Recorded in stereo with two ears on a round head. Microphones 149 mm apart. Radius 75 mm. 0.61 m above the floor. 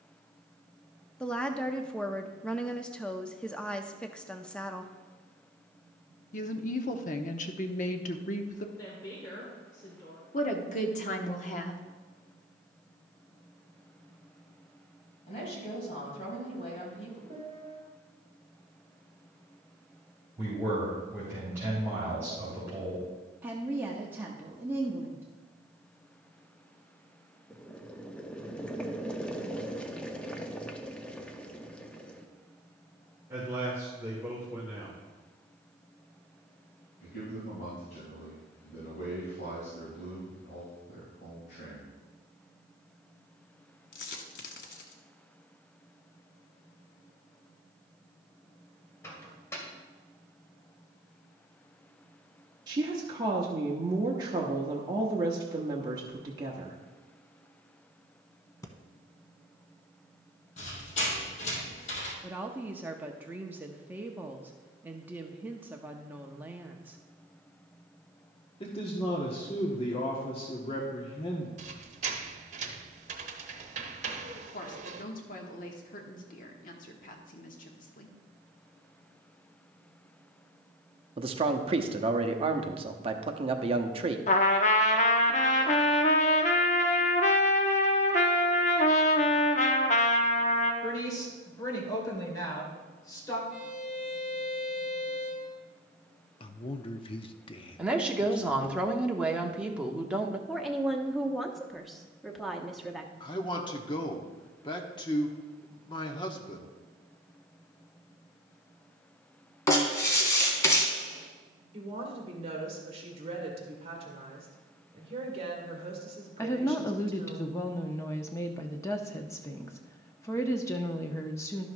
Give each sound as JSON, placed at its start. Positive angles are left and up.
{"t": 1.2, "sound": "a woman speaking", "side_deg": 5, "distance_m": 0.5}
{"t": 6.3, "sound": "a woman speaking", "side_deg": 50, "distance_m": 0.8}
{"t": 8.8, "sound": "a woman speaking", "side_deg": 25, "distance_m": 1.7}
{"t": 10.3, "sound": "a woman speaking", "side_deg": 45, "distance_m": 1.1}
{"t": 15.3, "sound": "a woman speaking", "side_deg": 40, "distance_m": 4.5}
{"t": 17.3, "sound": "a piano", "side_deg": -40, "distance_m": 1.6}
{"t": 20.4, "sound": "a man speaking", "side_deg": -15, "distance_m": 3.0}
{"t": 23.4, "sound": "a woman speaking", "side_deg": -10, "distance_m": 0.9}
{"t": 27.5, "sound": "boiling", "side_deg": 5, "distance_m": 0.6}
{"t": 33.3, "sound": "a man speaking", "side_deg": -15, "distance_m": 1.7}
{"t": 37.0, "sound": "a man speaking", "side_deg": 50, "distance_m": 3.5}
{"t": 43.9, "sound": "a dropped coin", "side_deg": 80, "distance_m": 1.4}
{"t": 49.0, "sound": "a microwave", "side_deg": 15, "distance_m": 2.0}
{"t": 52.7, "sound": "a woman speaking", "side_deg": -25, "distance_m": 0.9}
{"t": 58.6, "sound": "breathing", "side_deg": 20, "distance_m": 0.9}
{"t": 60.6, "sound": "a squeak", "side_deg": 45, "distance_m": 3.0}
{"t": 62.2, "sound": "a woman speaking", "side_deg": -10, "distance_m": 0.7}
{"t": 68.6, "sound": "a man speaking", "side_deg": 35, "distance_m": 1.4}
{"t": 71.6, "sound": "a squeak", "side_deg": -40, "distance_m": 0.9}
{"t": 74.3, "sound": "a woman speaking", "side_deg": 50, "distance_m": 1.2}
{"t": 81.2, "sound": "a man speaking", "side_deg": -35, "distance_m": 0.7}
{"t": 84.3, "sound": "a trumpet", "side_deg": 45, "distance_m": 0.7}
{"t": 90.8, "sound": "a woman speaking", "side_deg": 25, "distance_m": 2.5}
{"t": 93.5, "sound": "a violin", "side_deg": -5, "distance_m": 4.5}
{"t": 96.4, "sound": "a man speaking", "side_deg": 30, "distance_m": 0.6}
{"t": 97.8, "sound": "a woman speaking", "side_deg": -5, "distance_m": 0.9}
{"t": 100.5, "sound": "a woman speaking", "side_deg": 0, "distance_m": 0.8}
{"t": 103.2, "sound": "a man speaking", "side_deg": 30, "distance_m": 1.1}
{"t": 109.7, "sound": "writing", "side_deg": 20, "distance_m": 2.0}
{"t": 111.7, "sound": "a woman speaking", "side_deg": -40, "distance_m": 1.7}
{"t": 116.4, "sound": "a woman speaking", "side_deg": 15, "distance_m": 0.7}